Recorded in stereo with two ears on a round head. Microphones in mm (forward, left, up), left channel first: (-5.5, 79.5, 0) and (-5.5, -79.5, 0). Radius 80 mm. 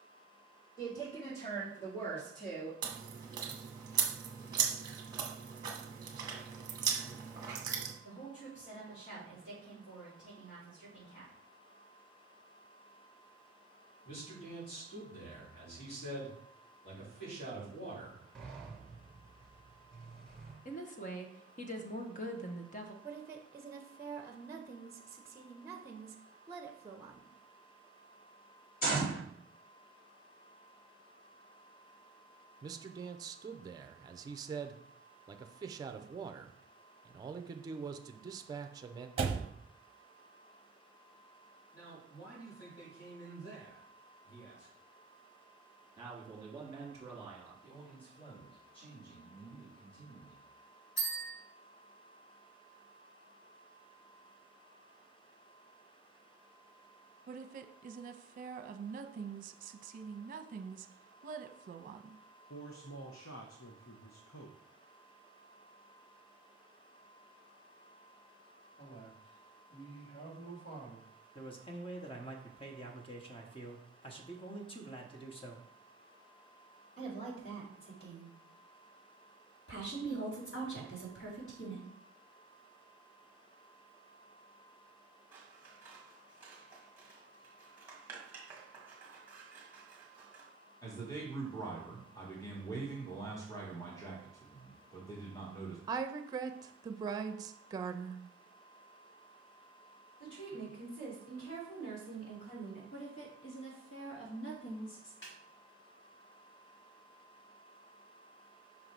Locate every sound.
0.8 s a woman speaking: 30° left (ahead or behind), 3 m; by 2.7 s 40° left (ahead or behind), 1.7 m
2.8 s chewing: 20° right (ahead or behind), 1.3 m
8.0 s a woman speaking: 65° left (ahead or behind), 3.5 m
14.1 s a man speaking: 70° left (ahead or behind), 4 m
18.4 s a sliding door: 5° left (ahead or behind), 1.5 m
20.6 s a woman speaking: 45° left (ahead or behind), 0.8 m
23.0 s a woman speaking: 15° right (ahead or behind), 0.6 m
28.8 s a gunshot: 50° left (ahead or behind), 2.5 m
32.6 s a man speaking: 20° right (ahead or behind), 0.5 m
39.2 s a door slam: 30° right (ahead or behind), 0.8 m
41.7 s a man speaking: 65° left (ahead or behind), 4 m
46.0 s a man speaking: 20° right (ahead or behind), 2 m
47.6 s a man speaking: 35° left (ahead or behind), 3 m
51.0 s a bell: 80° left, 4 m
57.3 s a woman speaking: 50° right (ahead or behind), 0.6 m
62.5 s a man speaking: 85° left, 0.7 m
68.8 s a man speaking: 75° left (ahead or behind), 1.9 m
71.3 s a man speaking: 30° left (ahead or behind), 0.9 m
77.0 s a woman speaking: 55° left (ahead or behind), 3.5 m
79.7 s a woman speaking: 75° left (ahead or behind), 2.5 m
85.3 s scissors: 10° right (ahead or behind), 1.6 m
90.8 s a man speaking: 20° left (ahead or behind), 1.4 m
95.9 s a woman speaking: 20° right (ahead or behind), 0.6 m
100.2 s a woman speaking: 55° left (ahead or behind), 3 m
102.9 s a woman speaking: 80° left, 1.6 m
105.2 s a snare drum: 75° left (ahead or behind), 2.0 m